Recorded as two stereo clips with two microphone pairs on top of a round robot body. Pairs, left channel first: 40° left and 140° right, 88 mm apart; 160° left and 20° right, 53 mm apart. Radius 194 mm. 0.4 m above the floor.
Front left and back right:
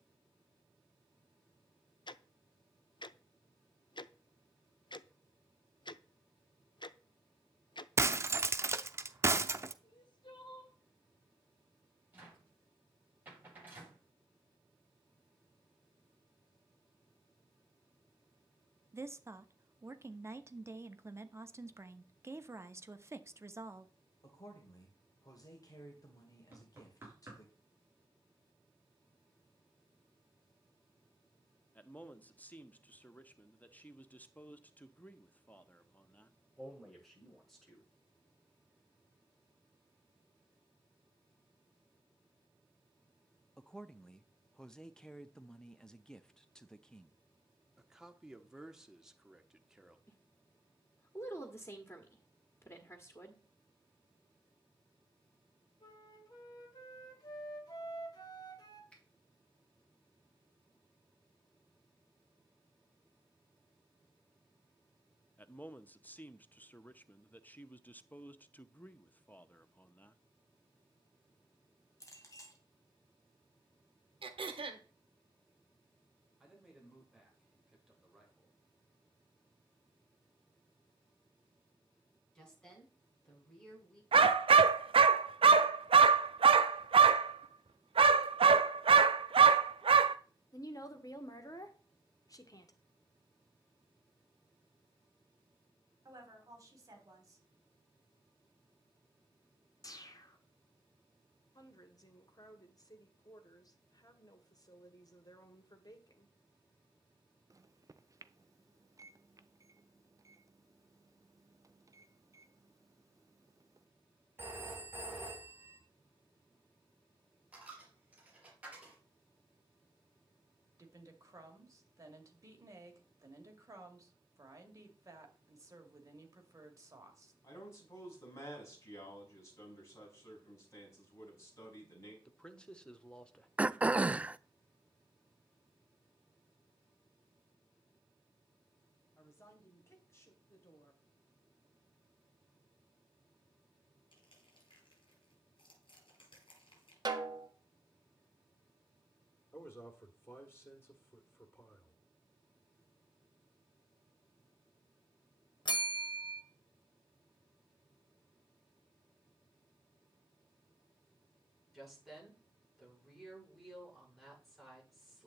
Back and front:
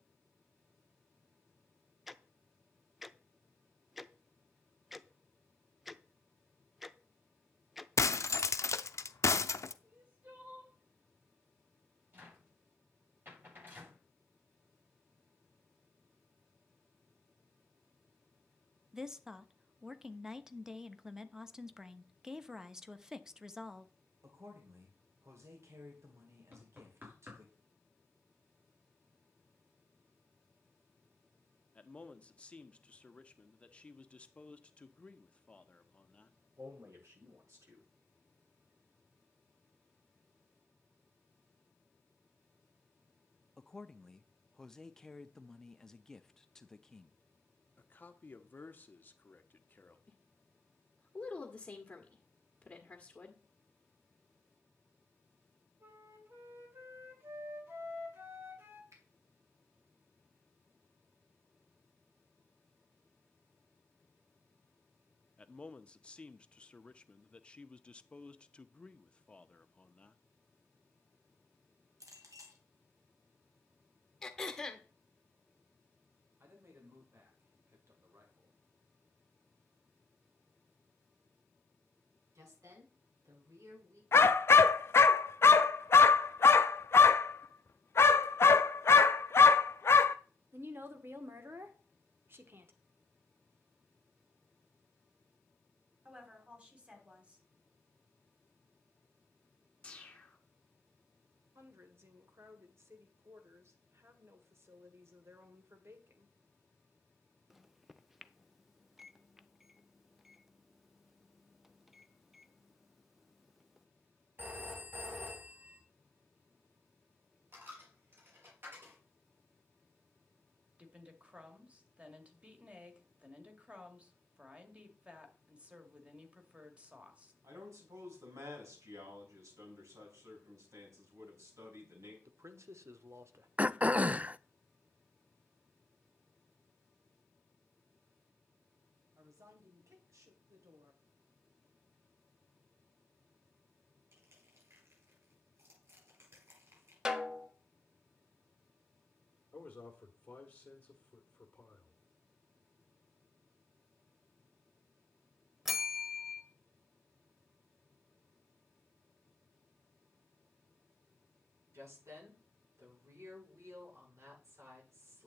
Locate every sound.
2.1 s ticking: 65° left, 0.6 m
8.0 s breaking glass: 160° left, 0.8 m
9.8 s crying: 30° left, 2.5 m
12.1 s a cupboard door: 70° right, 9 m
18.9 s a woman speaking: 85° right, 1.1 m
24.2 s a man speaking: straight ahead, 2.5 m
26.5 s knocking: 75° right, 5.5 m
31.8 s a man speaking: 95° left, 1.2 m
36.6 s a man speaking: 45° right, 7.5 m
43.6 s a man speaking: 80° left, 0.8 m
47.8 s a man speaking: 125° left, 1.2 m
50.1 s a woman speaking: 95° left, 1.6 m
55.8 s a flute: 10° left, 3 m
58.9 s a finger snap: 35° right, 3.5 m
65.4 s a man speaking: 90° left, 0.9 m
72.0 s a clink: 10° right, 2.5 m
74.2 s throat clearing: 120° right, 1.2 m
76.4 s a man speaking: 50° right, 3 m
82.3 s a woman speaking: 40° right, 6.5 m
84.1 s a dog barking: 155° right, 0.5 m
90.5 s a woman speaking: 10° left, 1.9 m
96.0 s a woman speaking: 90° right, 3.5 m
99.8 s a whoosh: 90° left, 1.3 m
101.5 s a woman speaking: 5° left, 2 m
107.5 s a microwave: 95° right, 0.8 m
114.4 s a phone ringing: 75° right, 3.5 m
117.5 s a dropped coin: 65° right, 4 m
120.8 s a woman speaking: 85° right, 2.5 m
127.4 s a man speaking: 10° right, 6 m
132.2 s a man speaking: 35° right, 1.7 m
133.6 s throat clearing: 55° right, 0.6 m
139.2 s a woman speaking: 15° right, 3 m
144.1 s crushing: 15° left, 4 m
147.1 s a snare drum: 95° right, 1.0 m
149.5 s a man speaking: 100° left, 1.7 m
155.7 s a bell: 65° left, 1.7 m
161.7 s a woman speaking: 50° right, 9 m